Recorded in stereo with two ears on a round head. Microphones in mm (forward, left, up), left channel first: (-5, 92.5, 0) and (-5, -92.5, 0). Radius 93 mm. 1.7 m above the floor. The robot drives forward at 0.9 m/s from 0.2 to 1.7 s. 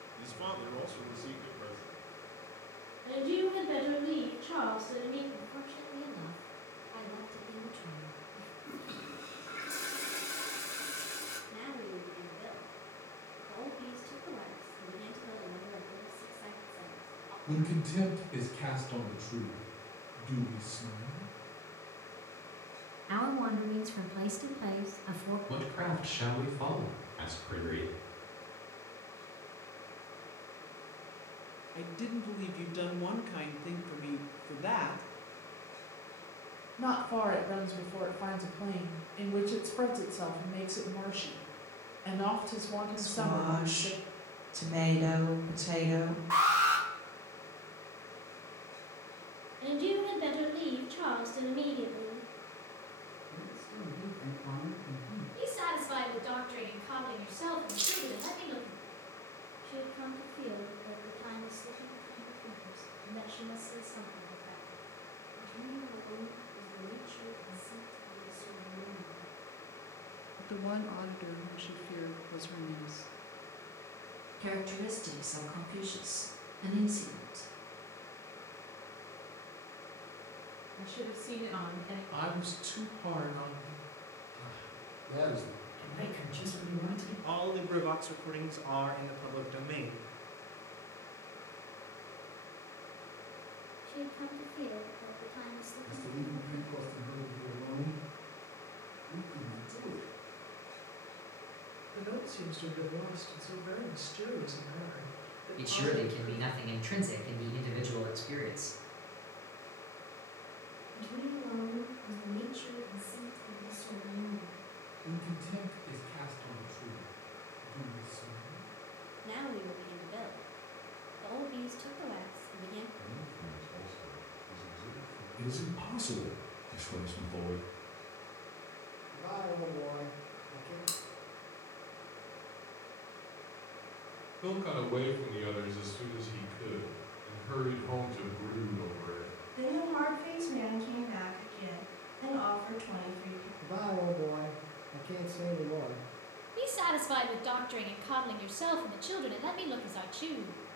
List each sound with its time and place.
0.2 s a man speaking: 55° right (ahead or behind), 0.6 m; by 1.9 s 25° right (ahead or behind), 1.1 m
3.0 s a woman speaking: 55° right (ahead or behind), 1.0 m
5.3 s a woman speaking: 25° right (ahead or behind), 2.5 m
8.6 s a toilet flushing: 15° left (ahead or behind), 0.6 m
11.5 s a woman speaking: 5° left (ahead or behind), 2 m
17.5 s a man speaking: 5° left (ahead or behind), 2.5 m
23.1 s a woman speaking: 70° right (ahead or behind), 0.7 m
25.5 s a man speaking: 5° right (ahead or behind), 2.5 m
31.8 s a woman speaking: 35° left (ahead or behind), 0.6 m
36.8 s a woman speaking: 10° left (ahead or behind), 1.0 m
43.0 s a woman speaking: 15° right (ahead or behind), 0.8 m
46.3 s an alarm: 10° right (ahead or behind), 1.0 m
49.6 s a woman speaking: 25° right (ahead or behind), 0.9 m
53.3 s a man speaking: 40° left (ahead or behind), 2.5 m
55.4 s a woman speaking: 20° right (ahead or behind), 2.5 m
57.7 s a splash: 25° right (ahead or behind), 0.7 m
59.6 s a woman speaking: 35° right (ahead or behind), 0.7 m
65.4 s a woman speaking: 45° right (ahead or behind), 2.5 m
70.4 s a woman speaking: 75° left (ahead or behind), 0.5 m
74.4 s a woman speaking: 55° right (ahead or behind), 0.8 m
80.8 s a woman speaking: 15° right (ahead or behind), 0.7 m
82.1 s a woman speaking: 45° right (ahead or behind), 0.9 m
84.3 s a man speaking: 55° right (ahead or behind), 1.5 m
85.8 s a man speaking: 30° left (ahead or behind), 2.0 m
87.2 s a man speaking: 70° right (ahead or behind), 0.6 m
93.9 s a woman speaking: 45° left (ahead or behind), 0.8 m
95.8 s a man speaking: 20° right (ahead or behind), 2 m
101.9 s a woman speaking: 70° right (ahead or behind), 1.2 m
105.6 s a man speaking: 65° right (ahead or behind), 1.8 m
110.9 s a woman speaking: 30° left (ahead or behind), 1.8 m
115.0 s a man speaking: 25° right (ahead or behind), 1.7 m
119.2 s a woman speaking: 25° right (ahead or behind), 0.7 m
123.0 s a man speaking: 10° left (ahead or behind), 2 m
125.4 s a man speaking: 15° left (ahead or behind), 1.5 m
129.1 s a man speaking: 5° left (ahead or behind), 1.2 m
130.9 s chewing: 60° left (ahead or behind), 0.8 m
134.4 s a man speaking: centre (ahead or behind), 1.6 m
139.6 s a woman speaking: 50° right (ahead or behind), 1.4 m
143.6 s a man speaking: 25° right (ahead or behind), 0.5 m
146.6 s a woman speaking: 25° right (ahead or behind), 0.6 m